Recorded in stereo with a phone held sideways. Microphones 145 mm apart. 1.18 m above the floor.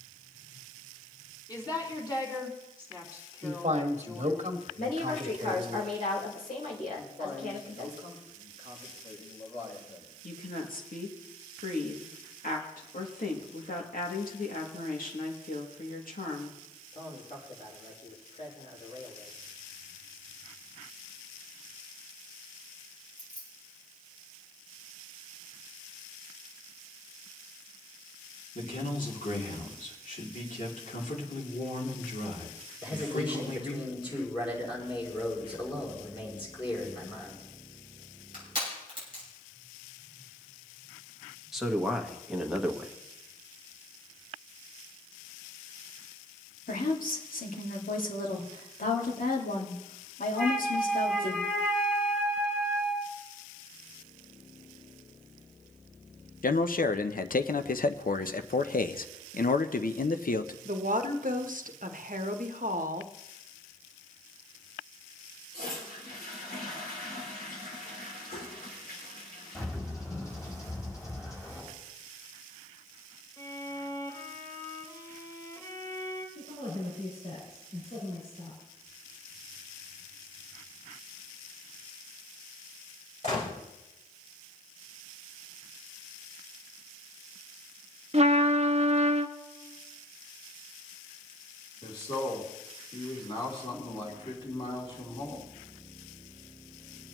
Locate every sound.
1.5 s a woman speaking: 30° left (ahead or behind), 3.5 m
3.4 s a man speaking: 50° right (ahead or behind), 1.6 m
4.8 s a woman speaking: 70° left (ahead or behind), 4 m
7.0 s a man speaking: 50° left (ahead or behind), 7 m
10.2 s a woman speaking: 75° left (ahead or behind), 2.5 m
16.9 s a man speaking: 45° left (ahead or behind), 5 m
23.2 s keys jangling: 90° left, 4 m
28.6 s a man speaking: 65° left (ahead or behind), 2.5 m
32.8 s a man speaking: 35° left (ahead or behind), 6 m
38.3 s crushing: 75° left (ahead or behind), 7 m
41.5 s a man speaking: centre (ahead or behind), 1.3 m
46.7 s a woman speaking: 75° left (ahead or behind), 2 m
50.4 s a flute: centre (ahead or behind), 2 m
56.4 s a man speaking: 75° left (ahead or behind), 0.6 m
60.6 s a woman speaking: 65° right (ahead or behind), 1.0 m
65.5 s a toilet flushing: 85° left, 2.5 m
69.5 s a bird: 20° left (ahead or behind), 4.5 m
73.4 s a violin: 30° left (ahead or behind), 2.5 m
76.3 s a woman speaking: 50° left (ahead or behind), 5.5 m
83.2 s a gunshot: 55° left (ahead or behind), 4 m
88.1 s a trumpet: 45° right (ahead or behind), 0.6 m
91.8 s a man speaking: 35° left (ahead or behind), 3 m